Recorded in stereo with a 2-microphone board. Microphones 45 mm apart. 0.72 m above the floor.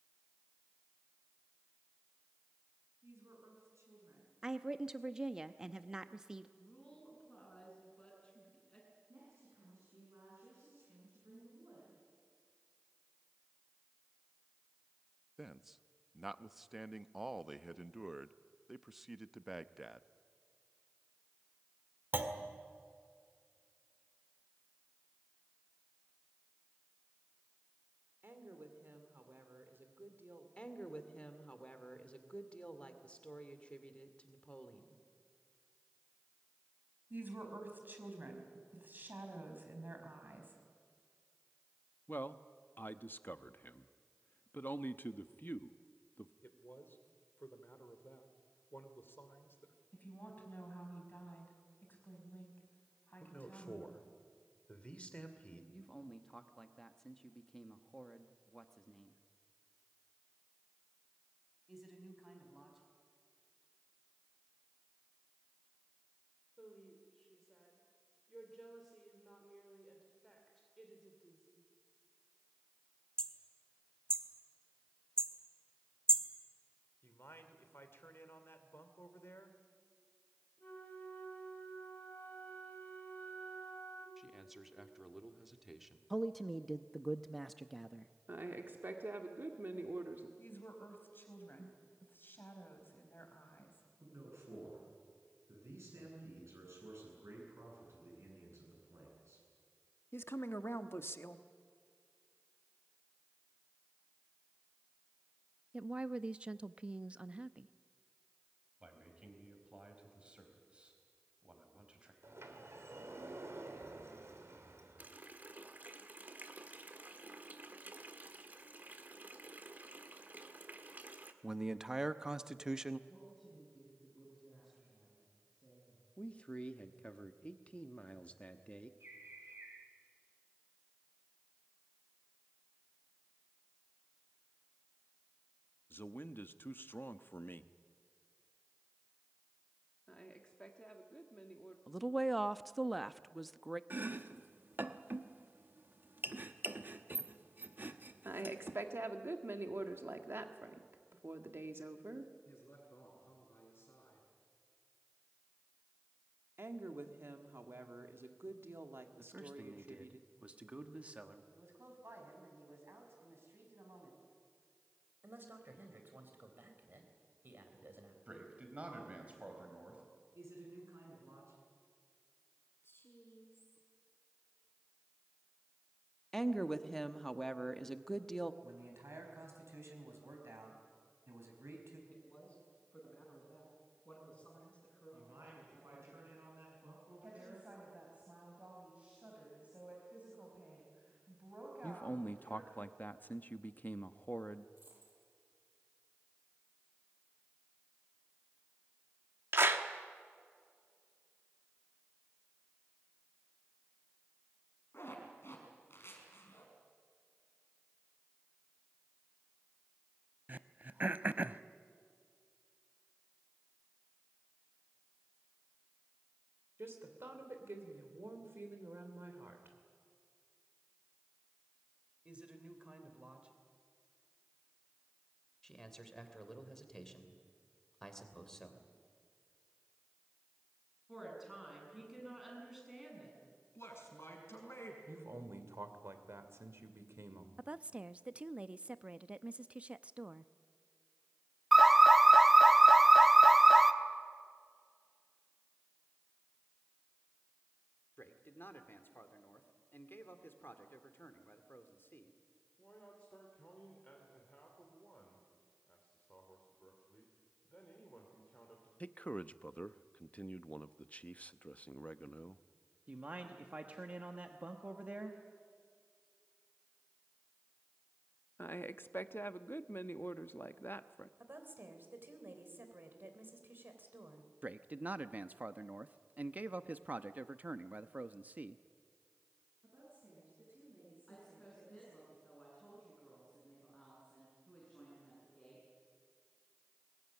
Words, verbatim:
These were Earth children. I have written to Virginia and have not received. Rule applies, but to the ex- Next it comes to you, Lazarus. It's him to bring the wood. Thence, notwithstanding all they had endured, they proceeded to Baghdad. Anger with him, however, is a good deal anger with him, however, is a good deal like the story attributed to Napoleon. These were Earth children, with shadows in their eyes. Well, I discovered him, but only to the few. The it was, for the matter of that, one of the signs that... If you want to know how he died, explained Link, I can tell you. Note four. The Stampede. You've only talked like that since you became a horrid what's-his-name. Is it a new kind of logic? Believe, she said, your jealousy is not merely a defect, it is a disease. Do you mind if I turn in on that bunk over there? She answers after a little hesitation. Only to me did the goods master gather. I expect to have a good many orders. These were Earth children, with shadows in their eyes. Note four. These stampedes are a source of great profit to the Indians of the plains. He's coming around, Lucille. Yet why were these gentle beings unhappy? By making me apply to the servants what I want to train. When the entire Constitution... We three had covered eighteen miles that day. The wind is too strong for me. I expect to have a good many orders. A little way off to the left was the great... I expect to have a good many orders like that, Frank, before the day's over. He has left all hung by his side. Anger with him, however, is a good deal like the, the story attributed. The first thing they did was to go to the cellar. It was close by him, and he was out in the street in a moment. Unless Doctor Hendricks wants to go back in it, he added as an after. Drake did not advance farther north. Is it a new kind of logic? Cheese. Anger with him, however, is a good deal. When the entire Constitution was worked out, it was agreed to. It was, for the matter of that, one of the signs that her. You mind if I turn in on that bunk over there? At the sight of that smile, Dolly shuddered as though at physical pain, broke out. You've only talked like that since you became a horrid. Just the thought of it gives me a warm feeling around my heart. Is it a new kind of logic? She answers after a little hesitation. I suppose so. For a time, he could not understand it. Bless my tomato. You've only talked like that since you became a... Above stairs, the two ladies separated at Missus Touchette's door. Drake did not advance farther north and gave up his project of returning by the frozen sea. Why not start counting at the half of one? Asked the sawhorse abruptly. Then anyone can count up to... Take courage, brother, continued one of the chiefs, addressing Regano. Do you mind if I turn in on that bunk over there? I expect to have a good many orders like that, Frank. Above stairs, the two ladies separated at Missus Touchette's door. Drake did not advance farther north and gave up his project of returning by the frozen sea. Above stairs, the two ladies separated. I suppose this look as though I told you, girls, said Mabel Allison, who had joined him at the gate.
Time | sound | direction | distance
3.0 | a woman speaking | 75° right (ahead or behind) | 7.5 m
4.4 | a woman speaking | 15° right (ahead or behind) | 0.6 m
6.6 | a woman speaking | 20° left (ahead or behind) | 9.5 m
9.1 | a woman speaking | 85° right | 7.5 m
15.4 | a man speaking | 5° right (ahead or behind) | 0.5 m
22.1 | a clunk | 50° right (ahead or behind) | 1.8 m
28.2 | a woman speaking | 55° right (ahead or behind) | 3 m
30.6 | a woman speaking | 25° left (ahead or behind) | 2 m
37.1 | a woman speaking | 45° right (ahead or behind) | 4 m
42.1 | a man speaking | 45° left (ahead or behind) | 0.7 m
46.4 | a man speaking | 55° left (ahead or behind) | 2.5 m
49.9 | a woman speaking | 40° left (ahead or behind) | 6 m
53.2 | a man speaking | 25° left (ahead or behind) | 2.5 m
55.7 | a man speaking | 10° left (ahead or behind) | 1.1 m
61.7 | a man speaking | 10° right (ahead or behind) | 5 m
66.6 | a woman speaking | centre (ahead or behind) | 3 m
73.2 | hammering | 15° left (ahead or behind) | 1.5 m
77.0 | a man speaking | 60° left (ahead or behind) | 2 m
80.6 | a flute | 45° left (ahead or behind) | 5 m
84.2 | a man speaking | 5° right (ahead or behind) | 1.7 m
86.1 | a man speaking | 5° left (ahead or behind) | 0.6 m
88.3 | a woman speaking | 50° right (ahead or behind) | 1.4 m
90.4 | a woman speaking | 50° left (ahead or behind) | 4.5 m
94.0 | a man speaking | 80° right | 10 m
100.1 | a woman speaking | 60° left (ahead or behind) | 1.0 m
105.7 | a woman speaking | 25° right (ahead or behind) | 0.5 m
108.8 | a man speaking | 25° right (ahead or behind) | 4.5 m
112.2 | a sliding door | 75° right (ahead or behind) | 2.5 m
115.0 | a running tap | 40° right (ahead or behind) | 1.3 m
121.4 | a man speaking | 15° right (ahead or behind) | 0.7 m
123.1 | a man speaking | centre (ahead or behind) | 9.5 m
126.2 | a man speaking | 30° left (ahead or behind) | 1.0 m
129.0 | a bird | 80° right | 6.5 m
135.9 | a man speaking | 50° left (ahead or behind) | 0.8 m
140.1 | a woman speaking | 20° left (ahead or behind) | 1.6 m
141.9 | a woman speaking | centre (ahead or behind) | 0.5 m
143.9 | chopping | 45° right (ahead or behind) | 1.0 m
148.2 | a woman speaking | 60° right (ahead or behind) | 1.8 m
152.4 | a man speaking | 55° left (ahead or behind) | 6.5 m
156.6 | a woman speaking | 60° right (ahead or behind) | 1.8 m
159.2 | a man speaking | 30° right (ahead or behind) | 1.6 m
161.5 | a man speaking | 65° right (ahead or behind) | 6 m
165.2 | a man speaking | 50° right (ahead or behind) | 4 m
168.3 | a man speaking | 30° right (ahead or behind) | 4 m
170.3 | a man speaking | 85° right | 8.5 m
172.8 | a woman speaking | 60° left (ahead or behind) | 6 m
176.3 | a woman speaking | 10° left (ahead or behind) | 0.9 m
178.6 | a man speaking | 75° right (ahead or behind) | 4.5 m
182.1 | a man speaking | 25° left (ahead or behind) | 8 m
185.1 | a man speaking | 85° right | 7 m
187.2 | a woman speaking | 30° right (ahead or behind) | 4.5 m
191.8 | a man speaking | 40° left (ahead or behind) | 0.8 m
194.8 | a dropped coin | 50° right (ahead or behind) | 9 m
199.5 | a clap | 60° right (ahead or behind) | 1.5 m
204.9 | a zipper | 60° left (ahead or behind) | 4.5 m
210.5 | throat clearing | 40° right (ahead or behind) | 0.6 m
216.8 | a woman speaking | 60° right (ahead or behind) | 2.5 m
222.2 | a man speaking | 25° right (ahead or behind) | 3.5 m
225.6 | a man speaking | 10° left (ahead or behind) | 3 m
231.1 | a woman speaking | 5° right (ahead or behind) | 7.5 m
233.8 | a man speaking | 65° left (ahead or behind) | 6 m
235.1 | a man speaking | 75° right (ahead or behind) | 2 m
237.6 | a woman speaking | 25° right (ahead or behind) | 0.6 m
241.7 | an alarm | centre (ahead or behind) | 1.1 m
248.2 | a man speaking | 50° left (ahead or behind) | 2 m
252.8 | a man speaking | 30° left (ahead or behind) | 3 m
259.0 | a man speaking | 30° left (ahead or behind) | 0.6 m
263.1 | a man speaking | 35° right (ahead or behind) | 1.3 m
268.6 | a woman speaking | 50° left (ahead or behind) | 0.7 m
271.4 | a woman speaking | 50° right (ahead or behind) | 3 m
274.6 | a man speaking | 35° right (ahead or behind) | 0.6 m
279.8 | a woman speaking | 60° right (ahead or behind) | 8.5 m
281.3 | a woman speaking | 15° left (ahead or behind) | 7.5 m